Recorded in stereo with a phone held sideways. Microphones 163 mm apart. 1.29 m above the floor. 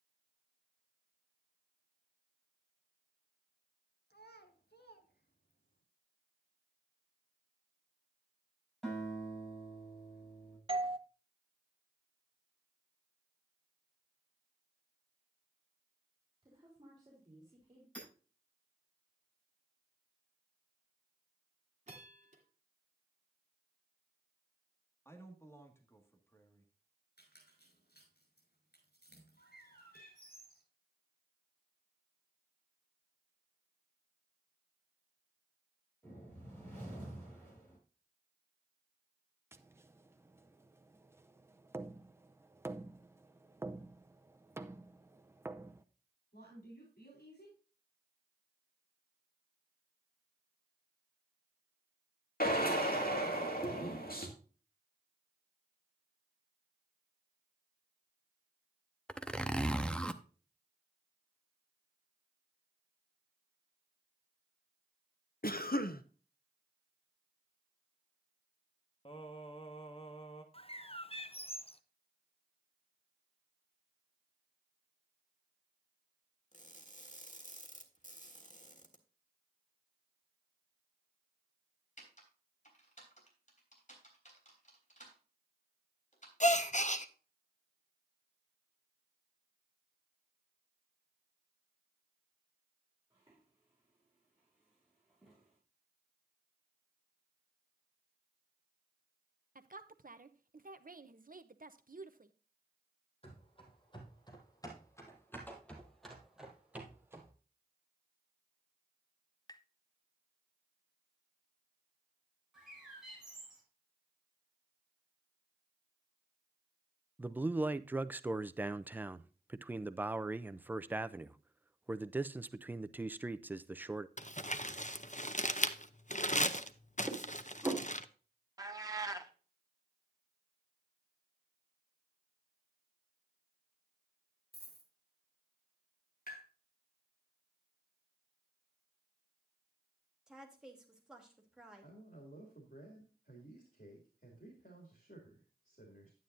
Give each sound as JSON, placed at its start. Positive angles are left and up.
{"t": 4.1, "sound": "a child speaking", "side_deg": 80, "distance_m": 1.5}
{"t": 8.8, "sound": "a guitar", "side_deg": 5, "distance_m": 8.0}
{"t": 10.7, "sound": "a doorbell", "side_deg": -35, "distance_m": 0.6}
{"t": 16.4, "sound": "a woman speaking", "side_deg": -25, "distance_m": 4.0}
{"t": 17.9, "sound": "hammering", "side_deg": 10, "distance_m": 8.0}
{"t": 21.9, "sound": "a bell", "side_deg": -45, "distance_m": 2.5}
{"t": 25.1, "sound": "a man speaking", "side_deg": 15, "distance_m": 1.9}
{"t": 27.2, "sound": "a squeak", "side_deg": 80, "distance_m": 5.5}
{"t": 29.4, "sound": "a bird", "side_deg": 75, "distance_m": 3.5}
{"t": 36.0, "sound": "a whoosh", "side_deg": 15, "distance_m": 7.5}
{"t": 39.5, "sound": "tapping", "side_deg": -15, "distance_m": 0.6}
{"t": 46.3, "sound": "a woman speaking", "side_deg": 80, "distance_m": 3.5}
{"t": 52.4, "sound": "a drill", "side_deg": 65, "distance_m": 2.0}
{"t": 59.1, "sound": "a zipper", "side_deg": 5, "distance_m": 0.7}
{"t": 65.4, "sound": "a cough", "side_deg": 65, "distance_m": 0.6}
{"t": 69.0, "sound": "singing", "side_deg": 35, "distance_m": 1.3}
{"t": 70.5, "sound": "a bird", "side_deg": 35, "distance_m": 0.6}
{"t": 76.5, "sound": "crushing", "side_deg": 50, "distance_m": 1.4}
{"t": 82.0, "sound": "typing on a keyboard", "side_deg": 50, "distance_m": 3.5}
{"t": 86.4, "sound": "a gasp", "side_deg": 50, "distance_m": 0.8}
{"t": 93.1, "sound": "footsteps", "side_deg": -20, "distance_m": 6.0}
{"t": 99.5, "sound": "a woman speaking", "side_deg": -60, "distance_m": 0.8}
{"t": 103.2, "sound": "running footsteps", "side_deg": 35, "distance_m": 3.0}
{"t": 109.5, "sound": "tapping", "side_deg": 25, "distance_m": 0.6}
{"t": 112.5, "sound": "a bird", "side_deg": -5, "distance_m": 4.5}
{"t": 117.2, "sound": "a man speaking", "side_deg": -10, "distance_m": 0.5}
{"t": 124.2, "sound": "crumpling", "side_deg": 50, "distance_m": 0.6}
{"t": 127.1, "sound": "dishes clattering", "side_deg": -10, "distance_m": 3.0}
{"t": 128.6, "sound": "a cat meowing", "side_deg": -20, "distance_m": 1.0}
{"t": 134.5, "sound": "a dropped coin", "side_deg": 75, "distance_m": 3.0}
{"t": 136.3, "sound": "tapping", "side_deg": 65, "distance_m": 5.0}
{"t": 140.3, "sound": "a woman speaking", "side_deg": -5, "distance_m": 3.0}
{"t": 141.8, "sound": "a man speaking", "side_deg": 75, "distance_m": 2.5}